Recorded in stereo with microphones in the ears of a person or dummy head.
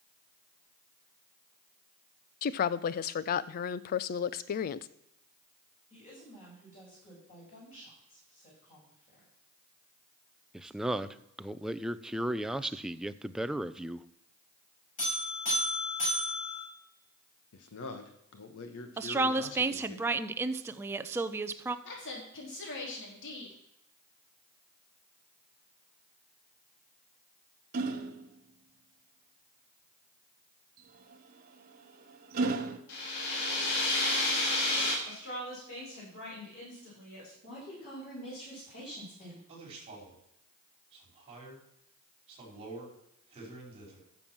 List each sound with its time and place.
2.4 s a woman speaking: 50° left (ahead or behind), 0.6 m
5.9 s a woman speaking: 40° left (ahead or behind), 7 m
10.5 s a man speaking: centre (ahead or behind), 0.6 m
15.0 s a buzzer: 40° left (ahead or behind), 6.5 m
17.5 s a man speaking: 75° left (ahead or behind), 1.6 m
19.0 s a woman speaking: 10° right (ahead or behind), 0.8 m
21.9 s a woman speaking: 65° left (ahead or behind), 4 m
27.7 s hammering: 50° right (ahead or behind), 1.3 m
32.9 s a hair dryer: 60° left (ahead or behind), 3.5 m
35.0 s a woman speaking: 65° left (ahead or behind), 6 m
37.4 s a woman speaking: 45° left (ahead or behind), 5.5 m
39.5 s a man speaking: 35° right (ahead or behind), 5 m